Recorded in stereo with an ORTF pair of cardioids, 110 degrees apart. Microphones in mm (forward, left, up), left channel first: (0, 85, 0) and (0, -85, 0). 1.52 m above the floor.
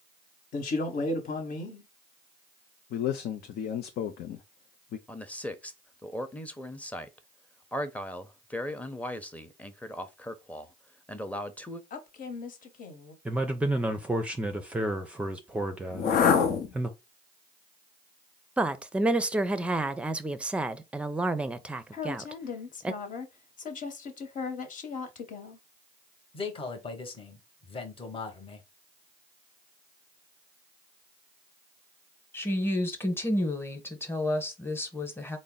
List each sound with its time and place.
0.5 s a man speaking: 60° left, 1.3 m
2.9 s a man speaking: 65° left, 0.6 m
5.1 s a man speaking: 10° left, 0.7 m
11.9 s a woman speaking: 55° left, 1.2 m
13.2 s a man speaking: 5° right, 0.5 m
15.9 s a whoosh: 65° left, 0.9 m
18.6 s a woman speaking: 5° right, 0.5 m
21.9 s a woman speaking: 50° left, 1.2 m
26.3 s a man speaking: 30° left, 1.1 m
32.3 s a woman speaking: 15° left, 1.1 m